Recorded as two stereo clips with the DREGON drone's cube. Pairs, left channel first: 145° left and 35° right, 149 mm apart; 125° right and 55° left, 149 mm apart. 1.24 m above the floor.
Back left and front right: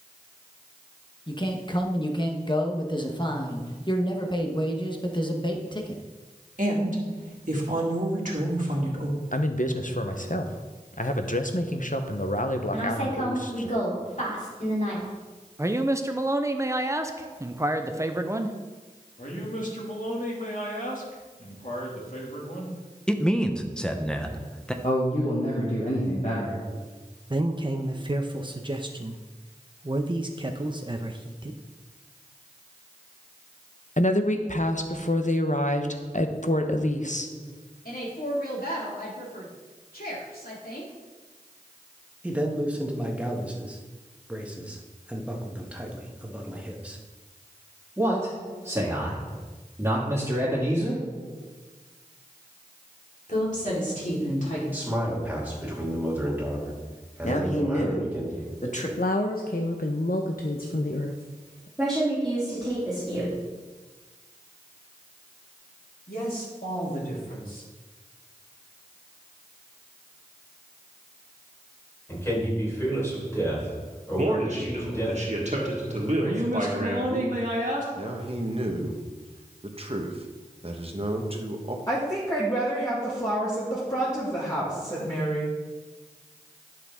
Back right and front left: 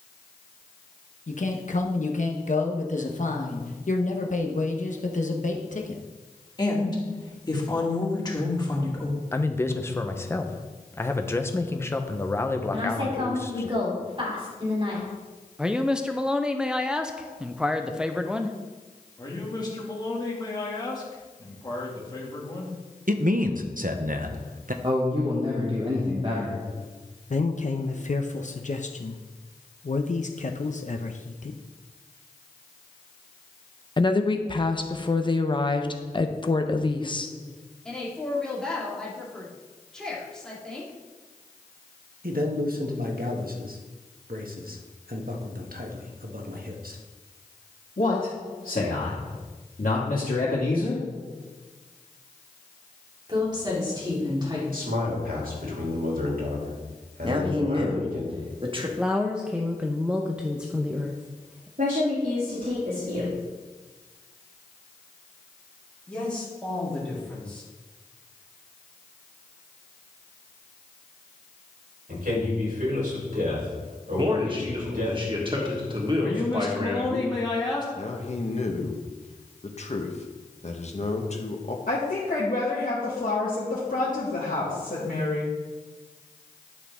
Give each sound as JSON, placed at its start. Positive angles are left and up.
{"t": 1.3, "sound": "a man speaking", "azimuth_deg": -155, "distance_m": 1.0}
{"t": 6.6, "sound": "a woman speaking", "azimuth_deg": -60, "distance_m": 2.0}
{"t": 9.3, "sound": "a man speaking", "azimuth_deg": 165, "distance_m": 0.8}
{"t": 12.7, "sound": "a woman speaking", "azimuth_deg": 110, "distance_m": 3.5}
{"t": 15.6, "sound": "a man speaking", "azimuth_deg": -20, "distance_m": 0.5}
{"t": 19.2, "sound": "a man speaking", "azimuth_deg": 175, "distance_m": 2.0}
{"t": 23.1, "sound": "a man speaking", "azimuth_deg": 60, "distance_m": 0.8}
{"t": 24.8, "sound": "a man speaking", "azimuth_deg": 110, "distance_m": 1.3}
{"t": 27.3, "sound": "a man speaking", "azimuth_deg": -90, "distance_m": 0.6}
{"t": 34.0, "sound": "a woman speaking", "azimuth_deg": 180, "distance_m": 0.7}
{"t": 37.9, "sound": "a woman speaking", "azimuth_deg": 150, "distance_m": 2.5}
{"t": 42.2, "sound": "a man speaking", "azimuth_deg": 45, "distance_m": 1.2}
{"t": 48.0, "sound": "a man speaking", "azimuth_deg": -105, "distance_m": 2.0}
{"t": 53.3, "sound": "a woman speaking", "azimuth_deg": 115, "distance_m": 4.0}
{"t": 54.7, "sound": "a man speaking", "azimuth_deg": 45, "distance_m": 2.5}
{"t": 57.2, "sound": "a man speaking", "azimuth_deg": 110, "distance_m": 1.4}
{"t": 59.0, "sound": "a woman speaking", "azimuth_deg": 140, "distance_m": 0.7}
{"t": 61.8, "sound": "a woman speaking", "azimuth_deg": 60, "distance_m": 3.0}
{"t": 66.1, "sound": "a man speaking", "azimuth_deg": 155, "distance_m": 3.0}
{"t": 72.1, "sound": "a man speaking", "azimuth_deg": 75, "distance_m": 4.5}
{"t": 74.2, "sound": "a man speaking", "azimuth_deg": 0, "distance_m": 1.6}
{"t": 76.2, "sound": "a man speaking", "azimuth_deg": -60, "distance_m": 1.4}
{"t": 78.0, "sound": "a man speaking", "azimuth_deg": -85, "distance_m": 1.1}
{"t": 81.9, "sound": "a woman speaking", "azimuth_deg": -150, "distance_m": 1.8}